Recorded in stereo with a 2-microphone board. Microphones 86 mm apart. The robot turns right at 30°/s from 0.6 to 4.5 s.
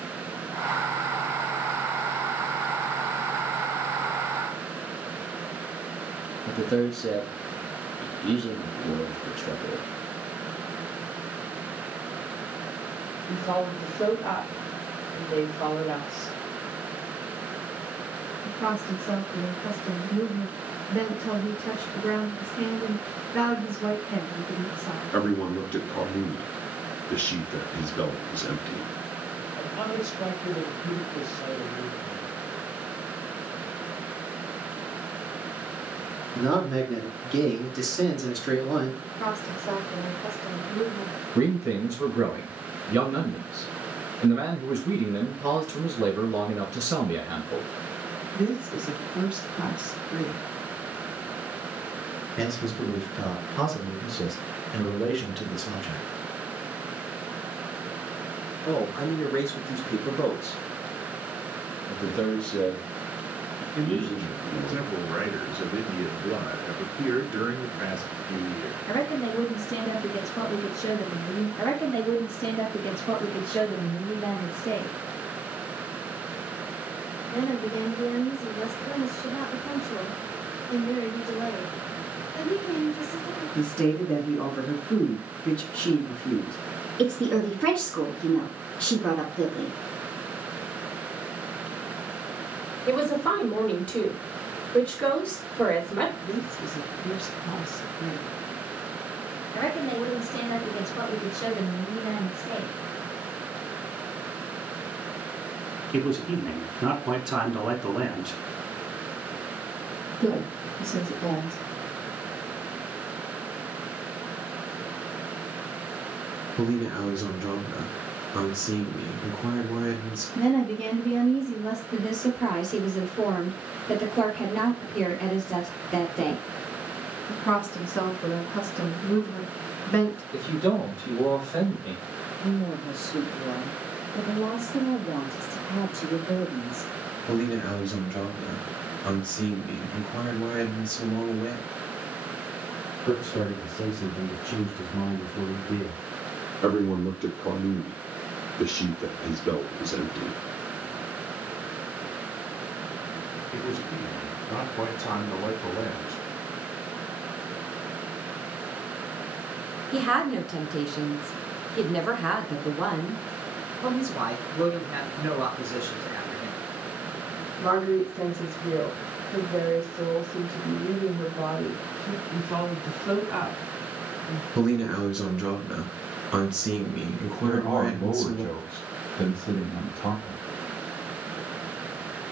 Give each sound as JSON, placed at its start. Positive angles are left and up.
{"t": 6.5, "sound": "a man speaking", "side_deg": 5, "distance_m": 1.1}
{"t": 13.3, "sound": "a woman speaking", "side_deg": 50, "distance_m": 2.5}
{"t": 18.4, "sound": "a woman speaking", "side_deg": 20, "distance_m": 2.0}
{"t": 25.1, "sound": "a man speaking", "side_deg": 20, "distance_m": 1.3}
{"t": 29.6, "sound": "a man speaking", "side_deg": 30, "distance_m": 4.0}
{"t": 36.4, "sound": "a man speaking", "side_deg": 0, "distance_m": 1.6}
{"t": 39.0, "sound": "a woman speaking", "side_deg": 45, "distance_m": 4.0}
{"t": 41.4, "sound": "a man speaking", "side_deg": -20, "distance_m": 1.3}
{"t": 48.3, "sound": "a woman speaking", "side_deg": -10, "distance_m": 1.9}
{"t": 52.4, "sound": "a man speaking", "side_deg": 0, "distance_m": 1.3}
{"t": 58.7, "sound": "a man speaking", "side_deg": 30, "distance_m": 1.2}
{"t": 61.9, "sound": "a man speaking", "side_deg": 15, "distance_m": 1.2}
{"t": 63.8, "sound": "a man speaking", "side_deg": -15, "distance_m": 1.4}
{"t": 68.9, "sound": "a woman speaking", "side_deg": 40, "distance_m": 1.8}
{"t": 71.6, "sound": "a woman speaking", "side_deg": 25, "distance_m": 2.5}
{"t": 77.3, "sound": "a woman speaking", "side_deg": 45, "distance_m": 2.5}
{"t": 83.5, "sound": "a woman speaking", "side_deg": 15, "distance_m": 1.4}
{"t": 87.0, "sound": "a woman speaking", "side_deg": 10, "distance_m": 1.7}
{"t": 92.9, "sound": "a woman speaking", "side_deg": 15, "distance_m": 2.5}
{"t": 96.2, "sound": "a woman speaking", "side_deg": 15, "distance_m": 3.5}
{"t": 99.5, "sound": "a woman speaking", "side_deg": 35, "distance_m": 2.5}
{"t": 105.9, "sound": "a man speaking", "side_deg": -10, "distance_m": 1.3}
{"t": 110.2, "sound": "a woman speaking", "side_deg": 15, "distance_m": 4.0}
{"t": 116.6, "sound": "a man speaking", "side_deg": -20, "distance_m": 1.1}
{"t": 120.3, "sound": "a woman speaking", "side_deg": 5, "distance_m": 2.5}
{"t": 121.9, "sound": "a woman speaking", "side_deg": 5, "distance_m": 3.0}
{"t": 127.3, "sound": "a woman speaking", "side_deg": 25, "distance_m": 1.2}
{"t": 130.3, "sound": "a man speaking", "side_deg": 20, "distance_m": 3.5}
{"t": 132.4, "sound": "a woman speaking", "side_deg": 45, "distance_m": 3.0}
{"t": 137.3, "sound": "a man speaking", "side_deg": 15, "distance_m": 2.5}
{"t": 143.0, "sound": "a man speaking", "side_deg": 35, "distance_m": 2.5}
{"t": 146.6, "sound": "a man speaking", "side_deg": 15, "distance_m": 2.0}
{"t": 153.5, "sound": "a man speaking", "side_deg": 30, "distance_m": 3.5}
{"t": 159.9, "sound": "a woman speaking", "side_deg": -5, "distance_m": 1.1}
{"t": 163.8, "sound": "a man speaking", "side_deg": -25, "distance_m": 1.3}
{"t": 167.6, "sound": "a woman speaking", "side_deg": -25, "distance_m": 1.7}
{"t": 172.3, "sound": "a woman speaking", "side_deg": -15, "distance_m": 1.7}
{"t": 174.6, "sound": "a man speaking", "side_deg": -10, "distance_m": 1.3}
{"t": 177.4, "sound": "a man speaking", "side_deg": 20, "distance_m": 3.0}